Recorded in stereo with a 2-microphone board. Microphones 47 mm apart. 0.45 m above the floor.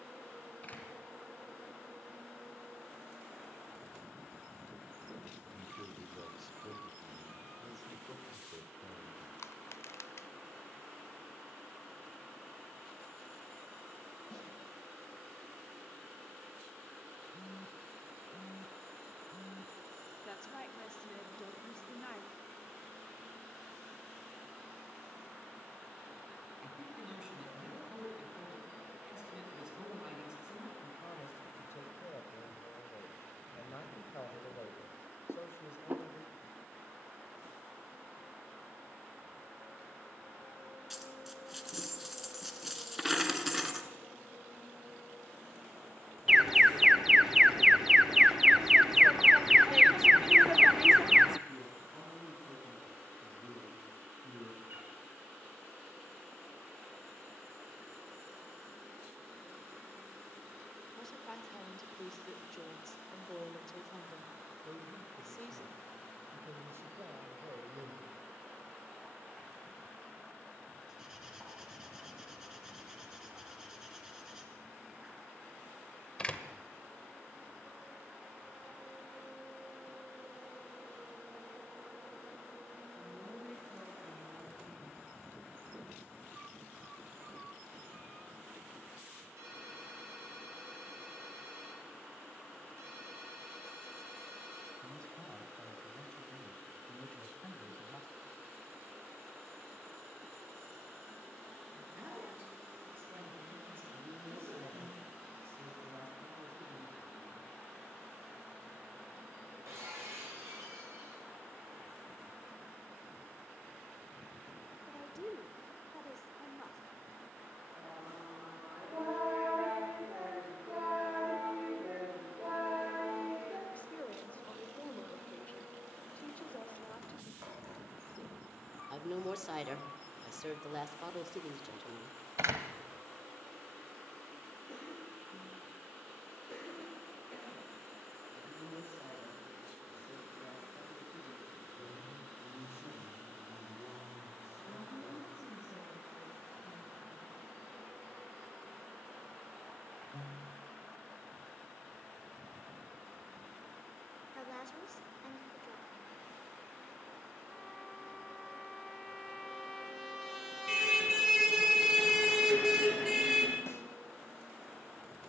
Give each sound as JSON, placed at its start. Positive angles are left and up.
{"t": 0.6, "sound": "a door slam", "side_deg": 35, "distance_m": 3.0}
{"t": 5.5, "sound": "a man speaking", "side_deg": 0, "distance_m": 2.0}
{"t": 9.4, "sound": "crushing", "side_deg": 65, "distance_m": 0.6}
{"t": 14.3, "sound": "a snare drum", "side_deg": 15, "distance_m": 9.0}
{"t": 17.3, "sound": "a phone buzzing", "side_deg": 50, "distance_m": 0.7}
{"t": 20.2, "sound": "a woman speaking", "side_deg": 20, "distance_m": 0.8}
{"t": 26.6, "sound": "a man speaking", "side_deg": -15, "distance_m": 5.0}
{"t": 30.8, "sound": "a man speaking", "side_deg": 65, "distance_m": 1.9}
{"t": 35.3, "sound": "dishes clattering", "side_deg": -40, "distance_m": 0.8}
{"t": 40.9, "sound": "a dropped coin", "side_deg": -5, "distance_m": 1.6}
{"t": 46.3, "sound": "an alarm", "side_deg": -10, "distance_m": 0.5}
{"t": 51.5, "sound": "a man speaking", "side_deg": -20, "distance_m": 4.0}
{"t": 54.7, "sound": "a cat meowing", "side_deg": -45, "distance_m": 3.0}
{"t": 61.0, "sound": "a woman speaking", "side_deg": 10, "distance_m": 1.6}
{"t": 64.6, "sound": "a man speaking", "side_deg": -60, "distance_m": 1.7}
{"t": 70.9, "sound": "cutlery clinking", "side_deg": -15, "distance_m": 3.5}
{"t": 76.2, "sound": "a door slam", "side_deg": 20, "distance_m": 1.6}
{"t": 83.0, "sound": "a woman speaking", "side_deg": -10, "distance_m": 3.5}
{"t": 89.4, "sound": "a ringtone", "side_deg": -65, "distance_m": 6.0}
{"t": 94.8, "sound": "a man speaking", "side_deg": 20, "distance_m": 3.0}
{"t": 101.7, "sound": "a woman speaking", "side_deg": -45, "distance_m": 7.0}
{"t": 103.9, "sound": "a woman speaking", "side_deg": -60, "distance_m": 6.5}
{"t": 109.7, "sound": "breaking glass", "side_deg": -70, "distance_m": 7.5}
{"t": 114.9, "sound": "a woman speaking", "side_deg": 10, "distance_m": 0.9}
{"t": 117.8, "sound": "singing", "side_deg": -30, "distance_m": 9.5}
{"t": 123.7, "sound": "a woman speaking", "side_deg": 30, "distance_m": 1.7}
{"t": 127.4, "sound": "a crack", "side_deg": -85, "distance_m": 9.0}
{"t": 128.9, "sound": "a woman speaking", "side_deg": -5, "distance_m": 1.2}
{"t": 132.4, "sound": "a door slam", "side_deg": -75, "distance_m": 1.6}
{"t": 134.7, "sound": "a cough", "side_deg": 25, "distance_m": 7.5}
{"t": 138.3, "sound": "a woman speaking", "side_deg": 45, "distance_m": 7.0}
{"t": 141.8, "sound": "a man speaking", "side_deg": 50, "distance_m": 8.0}
{"t": 144.7, "sound": "a woman speaking", "side_deg": 50, "distance_m": 8.0}
{"t": 150.1, "sound": "a piano", "side_deg": 40, "distance_m": 0.6}
{"t": 154.3, "sound": "a woman speaking", "side_deg": 10, "distance_m": 1.7}
{"t": 157.5, "sound": "a trumpet", "side_deg": -5, "distance_m": 3.5}
{"t": 160.7, "sound": "a car horn", "side_deg": -10, "distance_m": 4.5}
{"t": 163.7, "sound": "a snare drum", "side_deg": 65, "distance_m": 2.5}